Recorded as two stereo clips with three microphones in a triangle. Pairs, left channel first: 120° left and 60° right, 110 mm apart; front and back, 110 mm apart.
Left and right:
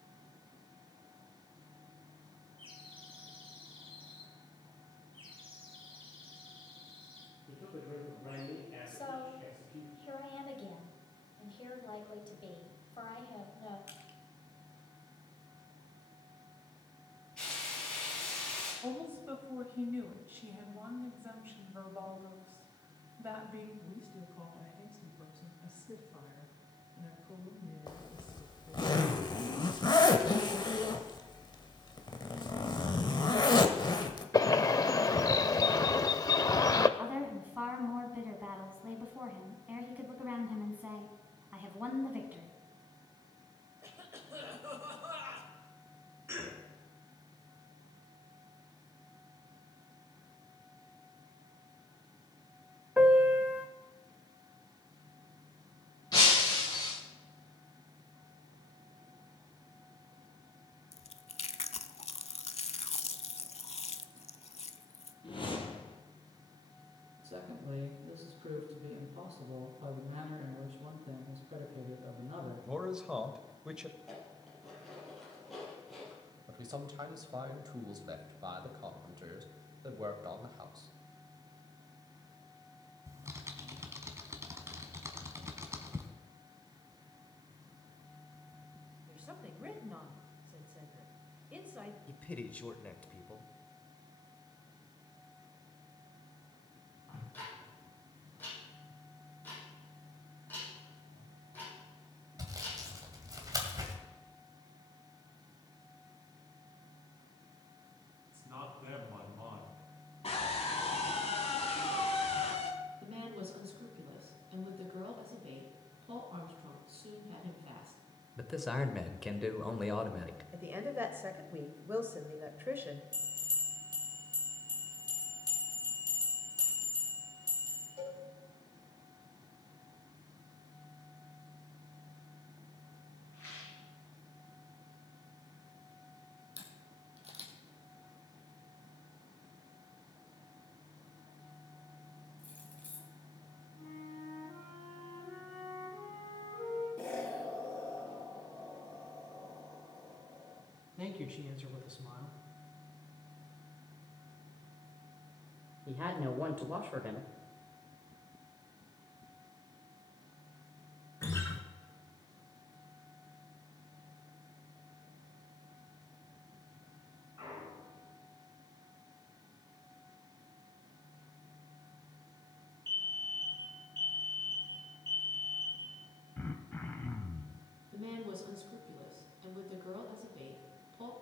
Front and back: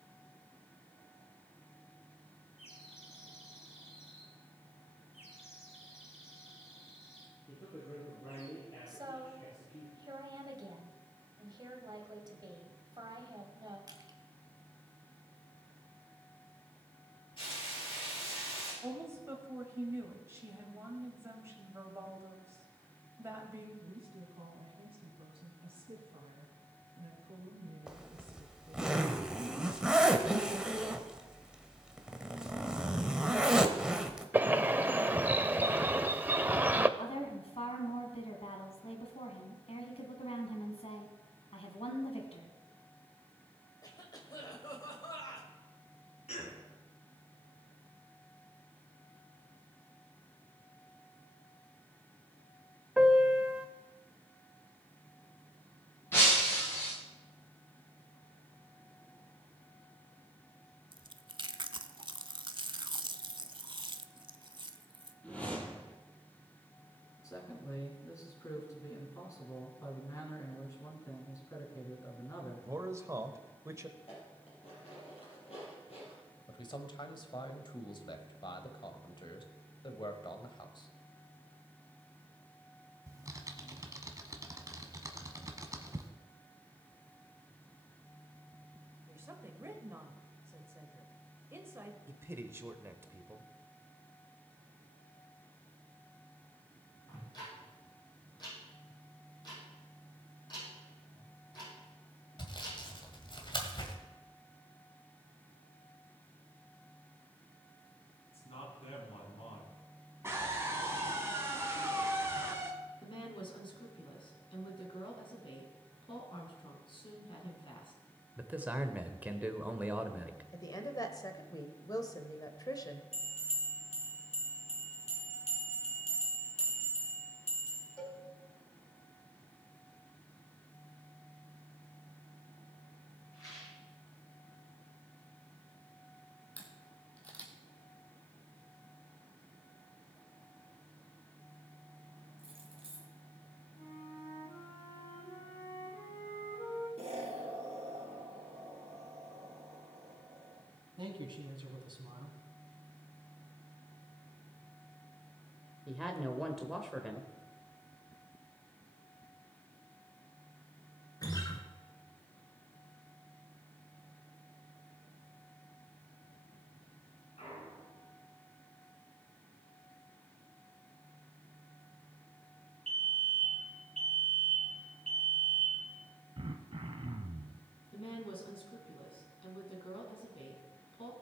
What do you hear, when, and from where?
2.6 s a bird: 20° right, 4.5 m
7.5 s a man speaking: 55° left, 5.5 m
8.9 s a woman speaking: 140° left, 2 m
13.9 s crushing: 125° right, 1.5 m
17.4 s frying: 40° left, 7 m
18.8 s a woman speaking: 125° right, 2 m
23.8 s a woman speaking: 160° right, 2.5 m
27.9 s a zipper: 100° left, 1.0 m
34.3 s a bird: 125° left, 0.5 m
37.0 s a woman speaking: 15° left, 2.5 m
43.8 s a cough: 15° right, 1.8 m
46.3 s a cough: 5° left, 3 m
53.0 s a piano: 115° right, 1.0 m
56.1 s breaking glass: 70° left, 4 m
60.9 s chewing: 140° left, 0.5 m
65.2 s a whoosh: 75° left, 1.8 m
67.2 s a man speaking: 60° right, 3.5 m
72.6 s a man speaking: 140° right, 1.0 m
74.0 s dishes clattering: 30° left, 6 m
76.5 s a man speaking: 25° right, 1.2 m
83.1 s typing on a keyboard: 120° right, 1.2 m
89.1 s a woman speaking: 130° right, 1.1 m
92.1 s a man speaking: 175° left, 0.9 m
97.1 s ticking: 45° left, 7 m
102.4 s sawing: 15° right, 1.9 m
108.3 s a man speaking: 10° left, 3 m
110.2 s a scream: 115° left, 3 m
113.0 s a woman speaking: 40° right, 3.5 m
118.4 s a man speaking: 145° right, 0.9 m
120.5 s a woman speaking: 5° right, 1.1 m
123.1 s a bell: 10° right, 5 m
128.0 s a cowbell: 80° right, 4.5 m
133.3 s a rattle: 55° left, 6 m
136.6 s a camera shutter: 80° right, 1.9 m
142.4 s keys jangling: 165° right, 1.7 m
143.8 s a flute: 40° left, 6.5 m
147.0 s an explosion: 165° right, 3.5 m
151.0 s a man speaking: 140° right, 2.5 m
155.9 s a woman speaking: 90° right, 1.0 m
161.2 s a guitar: 55° left, 1.5 m
167.4 s a clunk: 5° right, 4.5 m
172.9 s a fire alarm: 80° right, 2.5 m
176.4 s throat clearing: 170° right, 1.0 m
177.9 s a woman speaking: 30° right, 3.5 m